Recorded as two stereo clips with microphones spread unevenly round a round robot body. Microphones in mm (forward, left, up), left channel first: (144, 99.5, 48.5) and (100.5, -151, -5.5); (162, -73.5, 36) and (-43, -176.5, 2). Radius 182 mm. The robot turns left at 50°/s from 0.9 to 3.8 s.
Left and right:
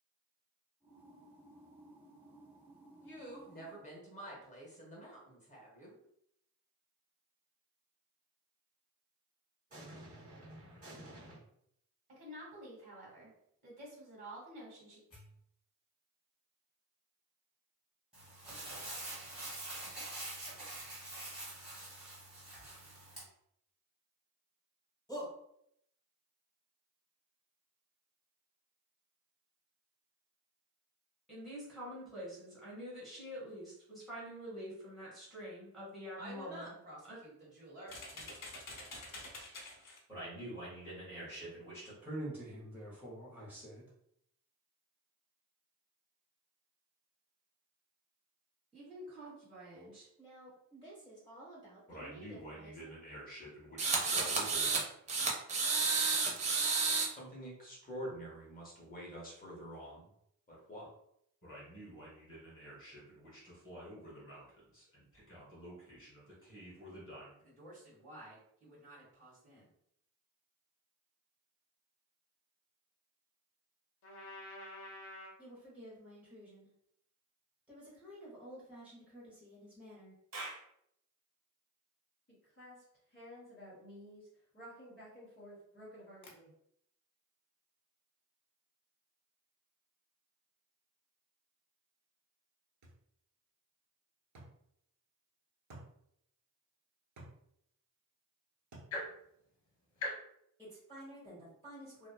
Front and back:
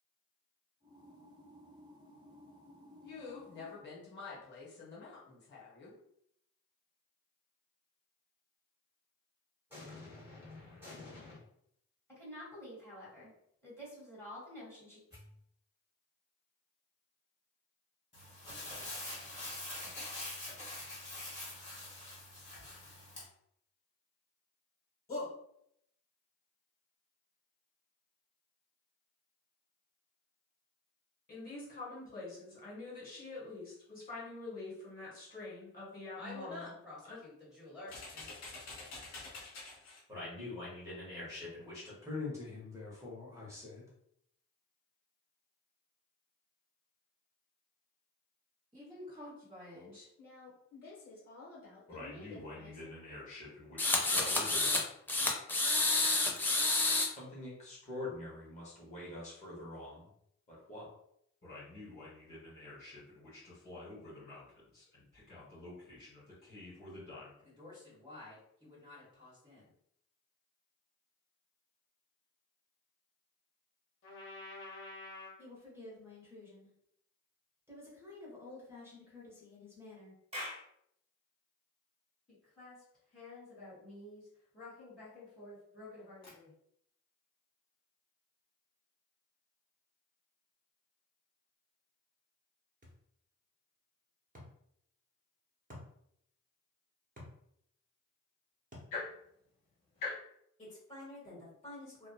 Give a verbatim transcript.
You've never been to my place in the mountains, have you? I could not believe, however, that this was at all the notion she... Whoa! In these commonplaces, I knew that she, at least, was finding relief from that strain of the abnormal. I will not prosecute the jeweler. But I knew I needed an airship in which to... Turning to him, therefore, I said, even concubinage. Now, this is all about... But I knew I needed an airship in which to travel. Something extraordinary must await us further on, but what? But I knew I needed an airship in which to fly over the mountains and pick out the location of the cave where the diamond... If the door stood wide, he would not have paused in. You will forgive my intrusion. There was a kind of old-fashioned courtesy in his manner. He clasped hands about knees, rocking back and forth broken-heartedly. It's finer than the finest work.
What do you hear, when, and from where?
3.0 s a woman speaking: 55° left, 1.0 m; by 6.0 s 15° left, 1.0 m
9.7 s an explosion: 85° right, 1.7 m
12.1 s a woman speaking: 55° right, 1.7 m
15.1 s a pop: 125° left, 0.7 m
18.1 s crumpling: 30° right, 1.7 m
25.1 s a shout: 5° right, 1.3 m
31.3 s a woman speaking: 20° right, 1.6 m
36.2 s a woman speaking: 80° right, 1.8 m
37.9 s typing on a keyboard: 55° left, 0.7 m
40.1 s a man speaking: 175° left, 1.3 m
42.0 s a man speaking: 135° right, 0.9 m
48.7 s a woman speaking: 130° right, 1.7 m
50.2 s a woman speaking: straight ahead, 1.0 m
51.9 s a man speaking: 45° left, 0.9 m
53.8 s a drill: 65° right, 0.6 m
57.2 s a man speaking: 50° left, 0.9 m
61.4 s a man speaking: 65° left, 1.7 m
67.4 s a man speaking: 110° right, 1.8 m
74.0 s a trumpet: 55° left, 0.8 m
75.4 s a woman speaking: 130° right, 0.9 m
80.3 s a clap: 95° right, 1.6 m
82.3 s a woman speaking: 130° left, 1.6 m
86.2 s tapping: 80° left, 0.5 m
92.8 s a thud: 95° right, 1.2 m
98.9 s ticking: 70° left, 1.2 m
100.6 s a woman speaking: 15° right, 1.6 m